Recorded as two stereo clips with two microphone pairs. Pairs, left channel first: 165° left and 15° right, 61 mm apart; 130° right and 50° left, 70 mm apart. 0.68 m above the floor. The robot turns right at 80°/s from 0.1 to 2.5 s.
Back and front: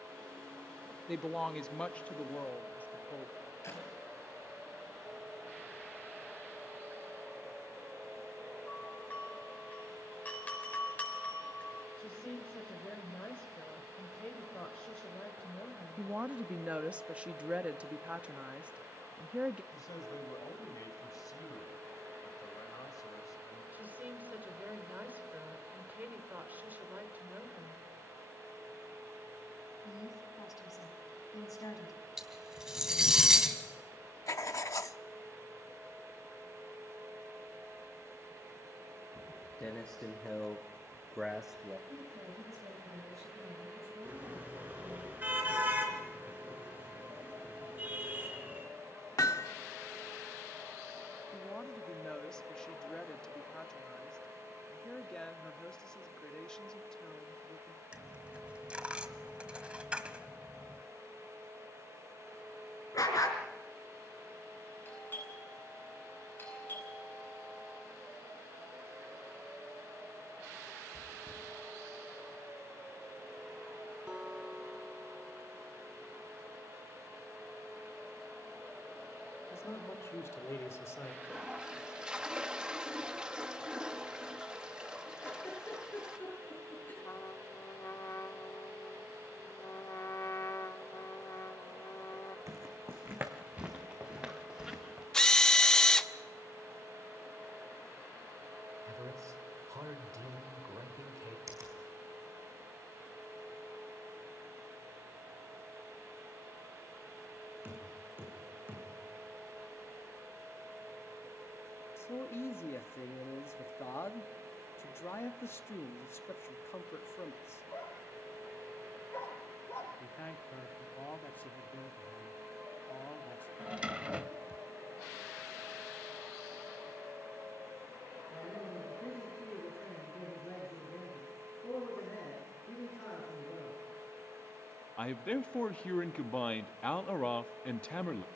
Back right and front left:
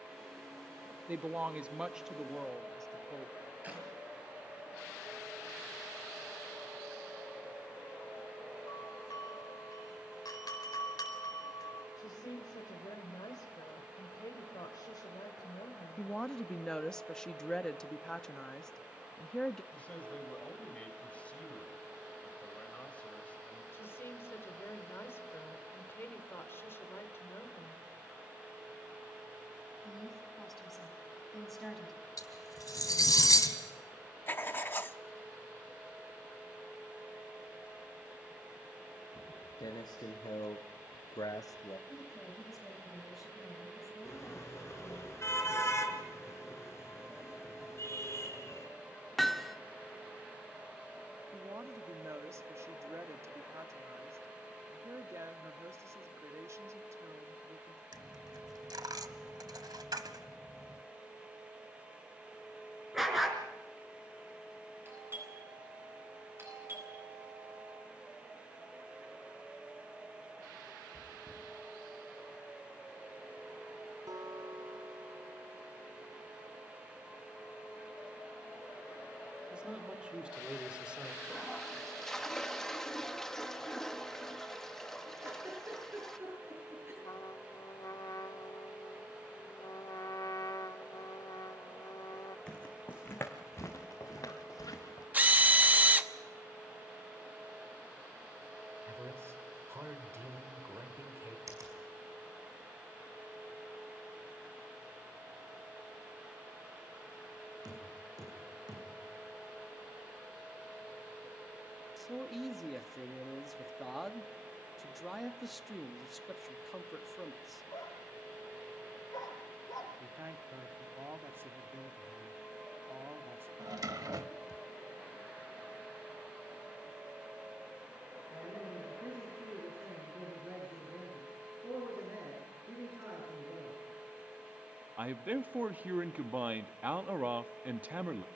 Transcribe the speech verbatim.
They belong as much to the world as the Pope. She seemed such a very nice girl, and Katie thought she should like to know her. He wanted to be noticed, but she dreaded to be patronized. And here again, he says they were only made for shearing, like the rhinoceros. She seemed such a very nice girl, and Katie thought she should like to know her. The youth crossed himself, then started. Denniston Hill, grass wet. He declared he was ready for the worship whenever his lady wanted him. He wanted to be noticed, but she dreaded to be patronized. And here again, her hostess's gradations of tone were It's not much use to ladies this night. Everett's hard-dealing, griping Kate. So easy a thing it is with God to dry up the stream with scripture comfort from it. We thank her for all that she has been to him, all that she... Here's the key to the train, getting dragged to the building. Forward ahead, leaving Tarleton Road. I have therefore herein combined Al Araf and Tamerlane.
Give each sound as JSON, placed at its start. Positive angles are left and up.
{"t": 1.1, "sound": "a woman speaking", "azimuth_deg": 45, "distance_m": 0.6}
{"t": 3.6, "sound": "a clap", "azimuth_deg": 120, "distance_m": 9.5}
{"t": 8.7, "sound": "a doorbell", "azimuth_deg": -135, "distance_m": 4.5}
{"t": 12.0, "sound": "a woman speaking", "azimuth_deg": -140, "distance_m": 2.5}
{"t": 16.0, "sound": "a woman speaking", "azimuth_deg": -50, "distance_m": 0.6}
{"t": 19.7, "sound": "a man speaking", "azimuth_deg": 165, "distance_m": 3.0}
{"t": 23.7, "sound": "a woman speaking", "azimuth_deg": -75, "distance_m": 2.5}
{"t": 29.8, "sound": "a woman speaking", "azimuth_deg": 145, "distance_m": 5.0}
{"t": 32.2, "sound": "cutlery clinking", "azimuth_deg": -95, "distance_m": 3.0}
{"t": 34.3, "sound": "writing", "azimuth_deg": 180, "distance_m": 0.7}
{"t": 39.1, "sound": "footsteps", "azimuth_deg": -130, "distance_m": 3.5}
{"t": 41.9, "sound": "a woman speaking", "azimuth_deg": -35, "distance_m": 3.5}
{"t": 44.0, "sound": "a car horn", "azimuth_deg": -75, "distance_m": 4.5}
{"t": 49.2, "sound": "hammering", "azimuth_deg": 145, "distance_m": 0.9}
{"t": 51.3, "sound": "a woman speaking", "azimuth_deg": 85, "distance_m": 1.0}
{"t": 57.9, "sound": "a dropped coin", "azimuth_deg": 55, "distance_m": 1.3}
{"t": 62.9, "sound": "a dog barking", "azimuth_deg": 140, "distance_m": 4.5}
{"t": 64.8, "sound": "a doorbell", "azimuth_deg": 105, "distance_m": 9.0}
{"t": 70.9, "sound": "chewing", "azimuth_deg": 55, "distance_m": 9.0}
{"t": 74.1, "sound": "a guitar", "azimuth_deg": 60, "distance_m": 1.7}
{"t": 79.5, "sound": "a man speaking", "azimuth_deg": 125, "distance_m": 2.5}
{"t": 81.2, "sound": "a toilet flushing", "azimuth_deg": -50, "distance_m": 0.9}
{"t": 85.2, "sound": "a giggle", "azimuth_deg": 105, "distance_m": 10.0}
{"t": 87.0, "sound": "a trumpet", "azimuth_deg": -155, "distance_m": 0.6}
{"t": 92.5, "sound": "footsteps", "azimuth_deg": -50, "distance_m": 2.5}
{"t": 95.1, "sound": "a drill", "azimuth_deg": 90, "distance_m": 1.0}
{"t": 98.8, "sound": "a man speaking", "azimuth_deg": 5, "distance_m": 3.0}
{"t": 101.5, "sound": "a finger snap", "azimuth_deg": 15, "distance_m": 5.0}
{"t": 107.7, "sound": "knocking", "azimuth_deg": 40, "distance_m": 6.5}
{"t": 112.0, "sound": "a man speaking", "azimuth_deg": 140, "distance_m": 0.9}
{"t": 117.7, "sound": "a dog barking", "azimuth_deg": -145, "distance_m": 5.0}
{"t": 120.0, "sound": "a man speaking", "azimuth_deg": 105, "distance_m": 1.0}
{"t": 123.6, "sound": "a drawer", "azimuth_deg": 50, "distance_m": 0.7}
{"t": 128.3, "sound": "a man speaking", "azimuth_deg": 110, "distance_m": 9.0}
{"t": 135.0, "sound": "a man speaking", "azimuth_deg": 100, "distance_m": 0.5}